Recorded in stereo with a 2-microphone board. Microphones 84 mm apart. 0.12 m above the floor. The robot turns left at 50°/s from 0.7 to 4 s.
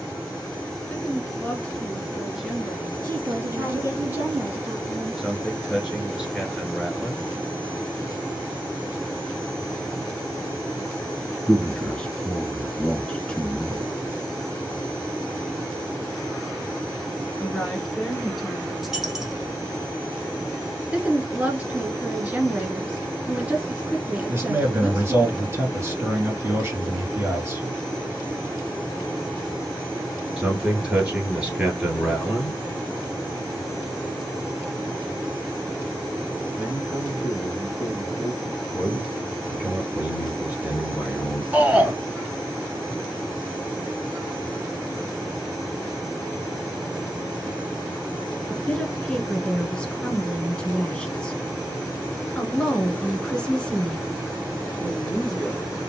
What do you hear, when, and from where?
0.9 s a woman speaking: 25° left (ahead or behind), 1.6 m; by 4.0 s 25° right (ahead or behind), 1.6 m
3.0 s a woman speaking: 95° right, 1.7 m; by 5.2 s 145° right, 1.7 m
5.2 s a man speaking: 10° right (ahead or behind), 1.6 m
11.5 s a man speaking: 10° left (ahead or behind), 1.4 m
17.4 s a woman speaking: centre (ahead or behind), 1.8 m
18.8 s a dropped coin: 5° right (ahead or behind), 1.0 m
20.9 s a woman speaking: 15° right (ahead or behind), 1.7 m
24.3 s a man speaking: 30° right (ahead or behind), 2.0 m
30.4 s a man speaking: 10° right (ahead or behind), 1.6 m
36.6 s a man speaking: 15° right (ahead or behind), 1.3 m
38.7 s a man speaking: 15° right (ahead or behind), 1.9 m
41.5 s a shout: 20° right (ahead or behind), 1.1 m
48.5 s a woman speaking: 10° left (ahead or behind), 1.3 m
54.8 s a man speaking: 5° left (ahead or behind), 2 m